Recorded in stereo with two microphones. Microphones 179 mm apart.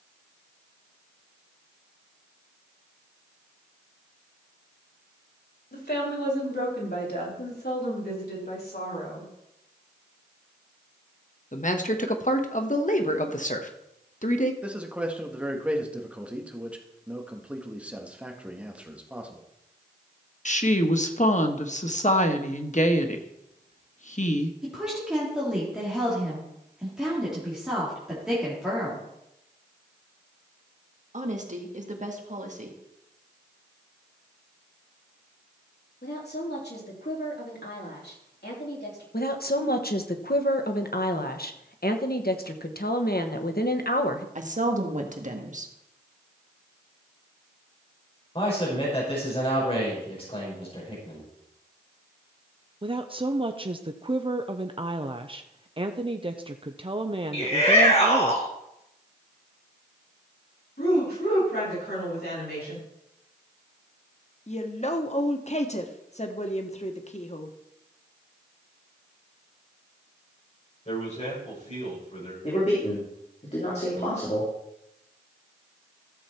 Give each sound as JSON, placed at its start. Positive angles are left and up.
{"t": 5.7, "sound": "a woman speaking", "side_deg": 75, "distance_m": 3.5}
{"t": 11.5, "sound": "a man speaking", "side_deg": 50, "distance_m": 1.1}
{"t": 14.6, "sound": "a man speaking", "side_deg": -10, "distance_m": 1.5}
{"t": 20.4, "sound": "a woman speaking", "side_deg": 45, "distance_m": 1.1}
{"t": 24.6, "sound": "a woman speaking", "side_deg": -5, "distance_m": 3.0}
{"t": 31.1, "sound": "a woman speaking", "side_deg": -50, "distance_m": 1.8}
{"t": 36.0, "sound": "a woman speaking", "side_deg": 80, "distance_m": 3.5}
{"t": 39.1, "sound": "a woman speaking", "side_deg": 65, "distance_m": 1.2}
{"t": 44.4, "sound": "a woman speaking", "side_deg": -50, "distance_m": 1.6}
{"t": 48.4, "sound": "a man speaking", "side_deg": 35, "distance_m": 5.5}
{"t": 52.8, "sound": "a woman speaking", "side_deg": -30, "distance_m": 0.7}
{"t": 57.3, "sound": "a shout", "side_deg": 40, "distance_m": 4.0}
{"t": 60.8, "sound": "a woman speaking", "side_deg": 80, "distance_m": 7.5}
{"t": 64.5, "sound": "a woman speaking", "side_deg": 45, "distance_m": 1.2}
{"t": 70.8, "sound": "a man speaking", "side_deg": 45, "distance_m": 6.5}
{"t": 72.4, "sound": "a man speaking", "side_deg": 40, "distance_m": 3.0}